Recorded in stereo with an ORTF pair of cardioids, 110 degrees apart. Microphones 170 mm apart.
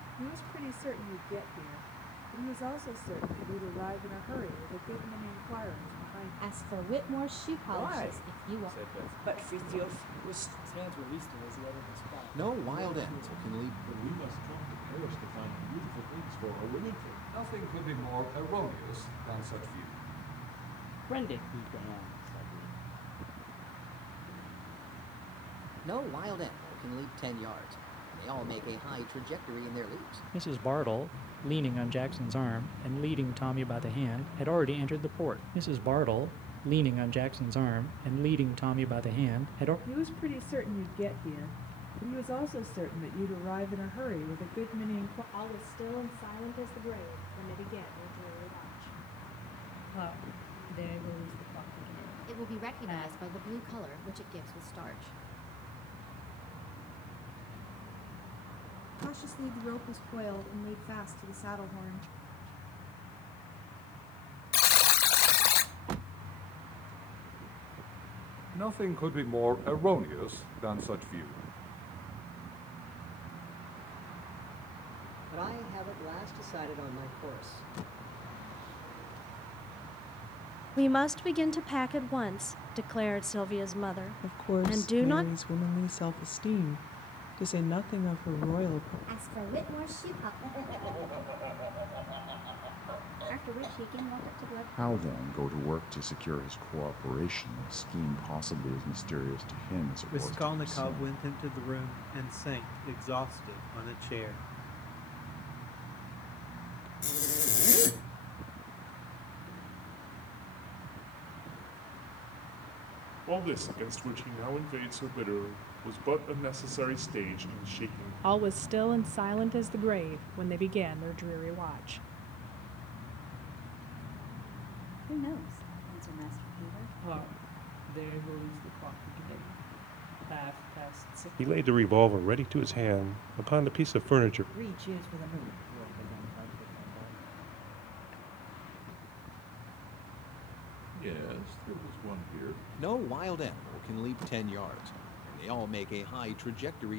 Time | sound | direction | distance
0.2 | a woman speaking | 15° right | 1.9 m
6.4 | a woman speaking | 35° right | 0.8 m
7.7 | a man speaking | 15° right | 1.9 m
9.3 | a woman speaking | 50° right | 3 m
10.6 | a man speaking | 35° left | 2 m
12.3 | a man speaking | 30° right | 1.0 m
13.9 | a man speaking | 60° right | 2.5 m
17.3 | a man speaking | 70° right | 4 m
21.1 | a man speaking | 45° left | 0.9 m
25.8 | a man speaking | 25° right | 1.1 m
30.3 | a man speaking | straight ahead | 0.5 m
35.5 | a man speaking | 60° right | 0.9 m
39.9 | a woman speaking | 10° left | 1.5 m
45.3 | a woman speaking | 45° left | 2 m
49.9 | a woman speaking | 50° left | 2 m
52.3 | a woman speaking | straight ahead | 2.5 m
59.0 | a woman speaking | 20° left | 2.5 m
64.5 | a buzzer | 70° left | 1.2 m
68.5 | a man speaking | 10° right | 1.3 m
75.3 | a man speaking | 40° right | 3 m
80.8 | a woman speaking | 5° left | 0.6 m
84.2 | a woman speaking | 30° left | 1.0 m
89.1 | a woman speaking | 45° right | 2 m
90.4 | laughter | 20° right | 3 m
93.3 | a woman speaking | 65° right | 3 m
94.8 | a man speaking | 5° left | 0.7 m
100.1 | a man speaking | 15° left | 1.2 m
107.0 | a zipper | 50° left | 2 m
113.3 | a man speaking | 40° right | 2.5 m
118.2 | a woman speaking | 45° right | 0.6 m
125.1 | a woman speaking | 20° left | 2.5 m
127.0 | a woman speaking | 40° right | 3 m
131.4 | a man speaking | 45° right | 0.7 m
134.5 | a man speaking | 35° right | 1.7 m
140.9 | a man speaking | 65° right | 2.5 m
142.8 | a man speaking | 40° left | 0.5 m